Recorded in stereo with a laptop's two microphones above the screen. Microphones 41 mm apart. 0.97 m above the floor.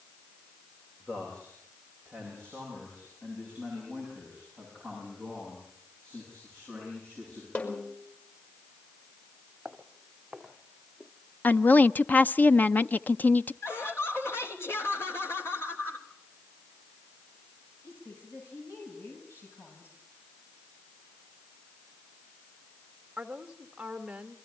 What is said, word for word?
Thus, ten summers and as many winters have come and gone since the strange disappearance. Unwilling to pass the amendment, it continued to... Oh my God! He speaks as if he knew you, she cried. Are those our men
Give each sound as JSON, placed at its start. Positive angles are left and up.
{"t": 1.0, "sound": "a man speaking", "side_deg": 25, "distance_m": 5.0}
{"t": 7.5, "sound": "a snare drum", "side_deg": 55, "distance_m": 5.0}
{"t": 9.7, "sound": "footsteps", "side_deg": -35, "distance_m": 1.1}
{"t": 11.4, "sound": "a woman speaking", "side_deg": 40, "distance_m": 0.5}
{"t": 13.6, "sound": "laughter", "side_deg": 70, "distance_m": 4.0}
{"t": 17.8, "sound": "a woman speaking", "side_deg": 65, "distance_m": 8.5}
{"t": 23.2, "sound": "a woman speaking", "side_deg": -25, "distance_m": 1.6}